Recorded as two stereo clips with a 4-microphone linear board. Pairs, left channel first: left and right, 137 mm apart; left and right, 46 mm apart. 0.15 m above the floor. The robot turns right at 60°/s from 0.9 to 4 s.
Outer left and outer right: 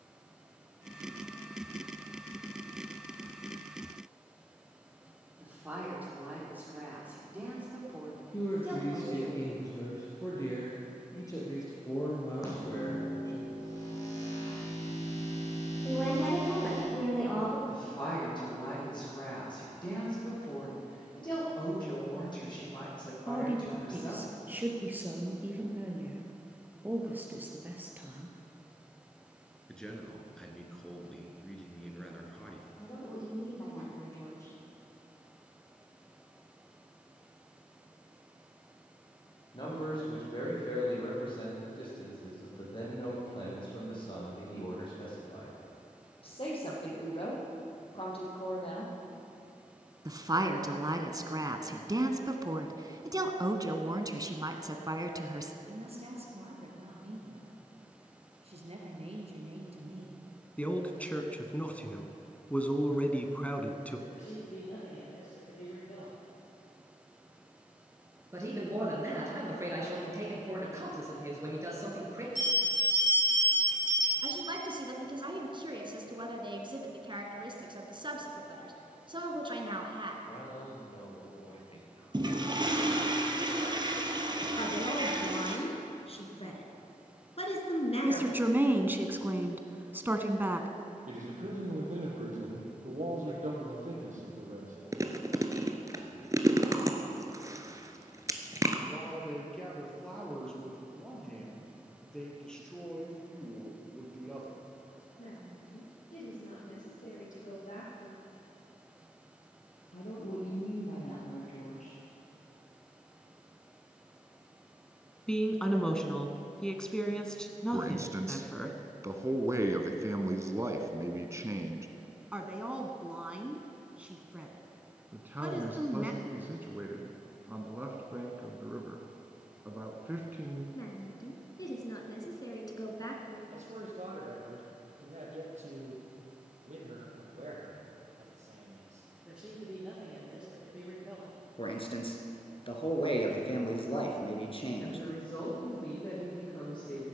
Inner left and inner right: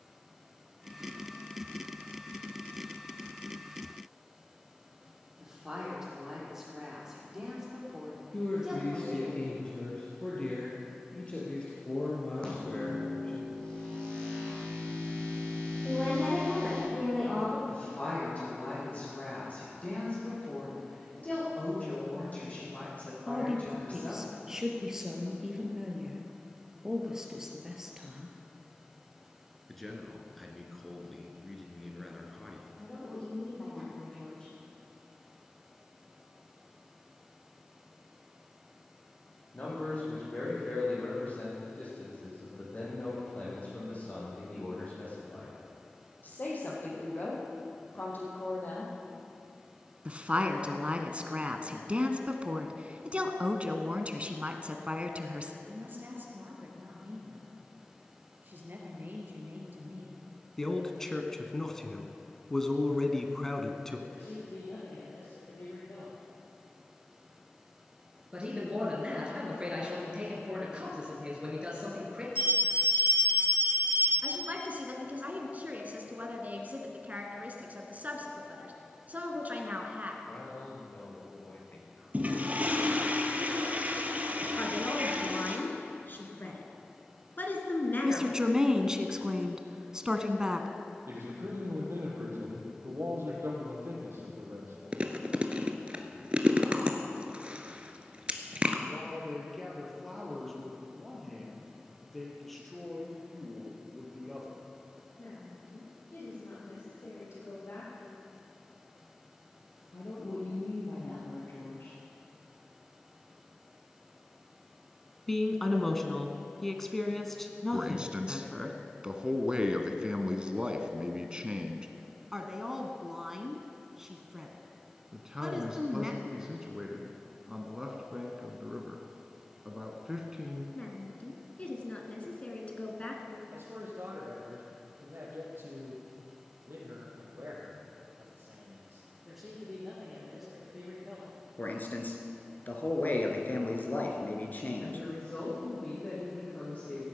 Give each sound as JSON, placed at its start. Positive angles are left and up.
{"t": 5.4, "sound": "a woman speaking", "side_deg": -10, "distance_m": 6.0}
{"t": 8.3, "sound": "a man speaking", "side_deg": 25, "distance_m": 3.0}
{"t": 12.4, "sound": "a microwave", "side_deg": 25, "distance_m": 5.5}
{"t": 15.8, "sound": "a woman speaking", "side_deg": 15, "distance_m": 6.0}
{"t": 17.7, "sound": "a woman speaking", "side_deg": 35, "distance_m": 6.5}
{"t": 23.3, "sound": "a woman speaking", "side_deg": -15, "distance_m": 2.5}
{"t": 29.7, "sound": "a man speaking", "side_deg": 5, "distance_m": 2.0}
{"t": 32.8, "sound": "a woman speaking", "side_deg": 25, "distance_m": 6.5}
{"t": 39.5, "sound": "a man speaking", "side_deg": 40, "distance_m": 6.5}
{"t": 46.2, "sound": "a woman speaking", "side_deg": 45, "distance_m": 4.5}
{"t": 50.0, "sound": "a woman speaking", "side_deg": -30, "distance_m": 1.2}
{"t": 55.6, "sound": "a woman speaking", "side_deg": -50, "distance_m": 3.5}
{"t": 60.6, "sound": "a man speaking", "side_deg": 10, "distance_m": 1.3}
{"t": 64.1, "sound": "a man speaking", "side_deg": 60, "distance_m": 3.5}
{"t": 68.3, "sound": "a man speaking", "side_deg": -20, "distance_m": 3.0}
{"t": 72.3, "sound": "a bell", "side_deg": 70, "distance_m": 6.5}
{"t": 74.2, "sound": "a woman speaking", "side_deg": -35, "distance_m": 2.0}
{"t": 80.2, "sound": "a man speaking", "side_deg": 45, "distance_m": 3.5}
{"t": 82.1, "sound": "a toilet flushing", "side_deg": -35, "distance_m": 1.5}
{"t": 84.6, "sound": "a woman speaking", "side_deg": 45, "distance_m": 2.5}
{"t": 88.0, "sound": "a woman speaking", "side_deg": -15, "distance_m": 1.1}
{"t": 91.1, "sound": "a man speaking", "side_deg": -65, "distance_m": 5.0}
{"t": 94.9, "sound": "chewing", "side_deg": -25, "distance_m": 1.1}
{"t": 98.8, "sound": "a man speaking", "side_deg": 5, "distance_m": 4.0}
{"t": 105.2, "sound": "a woman speaking", "side_deg": 70, "distance_m": 7.5}
{"t": 109.9, "sound": "a woman speaking", "side_deg": 65, "distance_m": 3.5}
{"t": 115.3, "sound": "a woman speaking", "side_deg": 5, "distance_m": 1.3}
{"t": 117.7, "sound": "a man speaking", "side_deg": -20, "distance_m": 1.1}
{"t": 122.3, "sound": "a woman speaking", "side_deg": -10, "distance_m": 1.1}
{"t": 125.1, "sound": "a man speaking", "side_deg": -15, "distance_m": 1.3}
{"t": 130.8, "sound": "a woman speaking", "side_deg": 30, "distance_m": 1.7}
{"t": 133.5, "sound": "a man speaking", "side_deg": -60, "distance_m": 4.0}
{"t": 139.2, "sound": "a man speaking", "side_deg": -5, "distance_m": 5.5}
{"t": 141.6, "sound": "a man speaking", "side_deg": 40, "distance_m": 2.5}
{"t": 144.8, "sound": "a woman speaking", "side_deg": 35, "distance_m": 6.5}